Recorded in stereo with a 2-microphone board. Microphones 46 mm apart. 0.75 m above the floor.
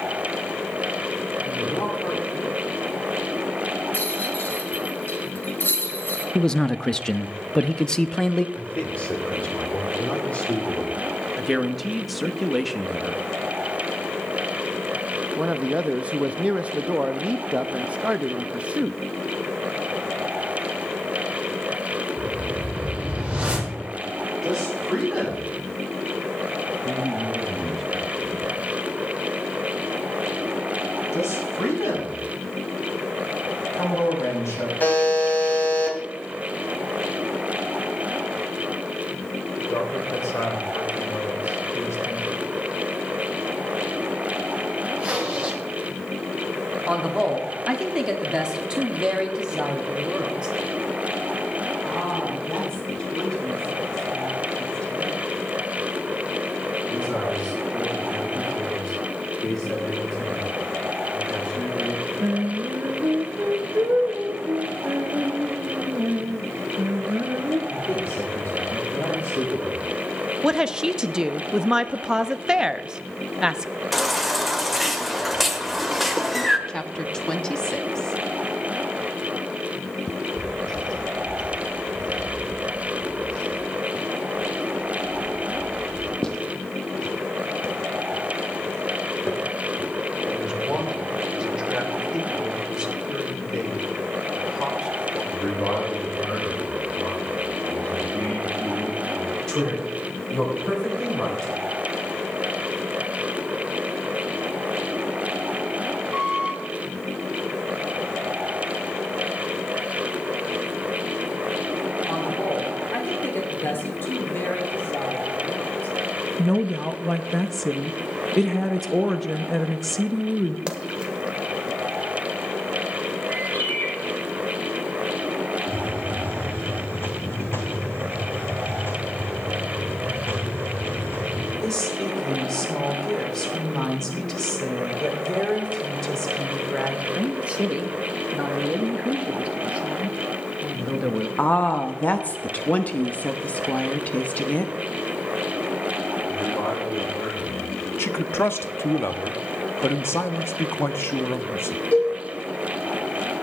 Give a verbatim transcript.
He was not a Christian, but he could see plainly. Fix the Prince Michael, not the sleeping. A guaranteed circulation letter. One of the others, who was nearest the door, leaped up and started in pursuit. Just freedom. Just freedom. Come over and show. On the whole, I think they get the best of two very desirable worlds. Ah, that's the dangerous. These are these are What has she to do with my papa's affairs? Ask. Chapter twenty-six. There's one to trap people in security daily. Cops revival the burner. Twitter. You're perfectly right. On the whole, I think they get the best of two very desirable worlds. No doubt, like that city, it had its origin at an exceedingly small gifts reminds me to say that very fetus can be grabbed in the city, not a living creature was concerned, and though there were... Ah, that's the twenty, said the squire, tasting it. She could trust to another, but in silence be quite sure of herself.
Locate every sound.
1.4 s a man speaking: 55° left (ahead or behind), 2.0 m
3.9 s a rattle: 45° left (ahead or behind), 1.5 m
6.3 s a man speaking: 15° left (ahead or behind), 0.5 m
8.6 s a man speaking: 30° left (ahead or behind), 2.5 m
11.4 s a woman speaking: 5° right (ahead or behind), 0.8 m
15.4 s a man speaking: 25° right (ahead or behind), 0.5 m
22.2 s a whoosh: 25° right (ahead or behind), 2.0 m
24.4 s a man speaking: 5° right (ahead or behind), 9 m
26.8 s a man speaking: 10° right (ahead or behind), 5.5 m
31.1 s a man speaking: 80° left, 6 m
34.8 s a buzzer: 40° left (ahead or behind), 2.5 m
39.6 s a man speaking: 75° left (ahead or behind), 3 m
45.0 s a zipper: 25° right (ahead or behind), 3 m
46.9 s a man speaking: 20° right (ahead or behind), 2 m
51.8 s a woman speaking: 20° left (ahead or behind), 7 m
56.9 s a man speaking: centre (ahead or behind), 8.5 m
62.2 s singing: 70° right (ahead or behind), 1.2 m
67.7 s a man speaking: 60° left (ahead or behind), 2 m
70.4 s a woman speaking: 15° right (ahead or behind), 0.6 m
73.9 s a baby crying: centre (ahead or behind), 1.3 m
76.7 s a woman speaking: 15° left (ahead or behind), 1.0 m
80.1 s footsteps: 5° left (ahead or behind), 0.8 m; by 86.1 s 15° left (ahead or behind), 8 m
86.2 s footsteps: 15° left (ahead or behind), 1.7 m; by 90.8 s 35° left (ahead or behind), 4.5 m
90.3 s a man speaking: 20° right (ahead or behind), 2.5 m
95.3 s a man speaking: 30° left (ahead or behind), 4 m
99.4 s a man speaking: 15° left (ahead or behind), 4 m
106.1 s a squeak: 15° right (ahead or behind), 7.5 m
112.1 s a man speaking: 50° left (ahead or behind), 3 m
116.4 s a woman speaking: 5° left (ahead or behind), 0.8 m
120.7 s a splash: 20° right (ahead or behind), 1.3 m
123.2 s a bird: 55° left (ahead or behind), 9 m
125.7 s a hiss: 55° left (ahead or behind), 8.5 m
131.6 s a woman speaking: 10° left (ahead or behind), 3 m
137.1 s a man speaking: 25° right (ahead or behind), 1.2 m
141.4 s a woman speaking: 35° left (ahead or behind), 1.1 m
146.3 s a man speaking: 70° left (ahead or behind), 3 m
148.0 s a man speaking: 60° left (ahead or behind), 0.8 m
151.9 s a cowbell: 35° left (ahead or behind), 5.5 m